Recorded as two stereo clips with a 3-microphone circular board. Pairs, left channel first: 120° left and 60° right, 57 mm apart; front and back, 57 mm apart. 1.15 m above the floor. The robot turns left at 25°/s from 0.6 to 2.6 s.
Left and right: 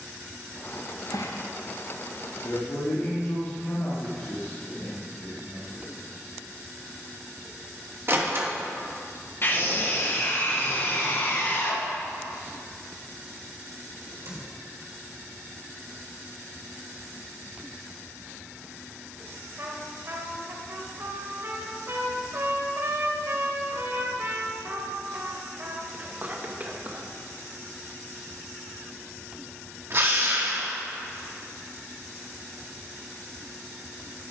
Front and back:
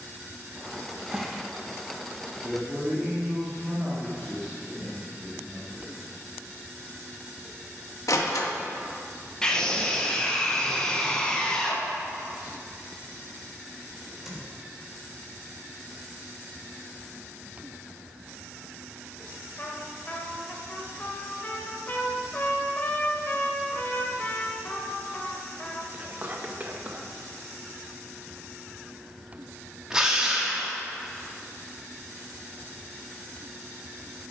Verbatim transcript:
Therefore, the angels cannot exist in any number.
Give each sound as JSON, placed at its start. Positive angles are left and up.
{"t": 0.7, "sound": "a cupboard door", "azimuth_deg": 110, "distance_m": 0.8}
{"t": 2.4, "sound": "a man speaking", "azimuth_deg": 105, "distance_m": 1.8}
{"t": 8.1, "sound": "a door slam", "azimuth_deg": -10, "distance_m": 1.2}
{"t": 9.4, "sound": "a scream", "azimuth_deg": 75, "distance_m": 1.1}
{"t": 14.0, "sound": "a crack", "azimuth_deg": -95, "distance_m": 3.5}
{"t": 19.6, "sound": "a trumpet", "azimuth_deg": -40, "distance_m": 1.2}
{"t": 25.9, "sound": "whispering", "azimuth_deg": -120, "distance_m": 1.1}
{"t": 29.9, "sound": "a drill", "azimuth_deg": -100, "distance_m": 1.2}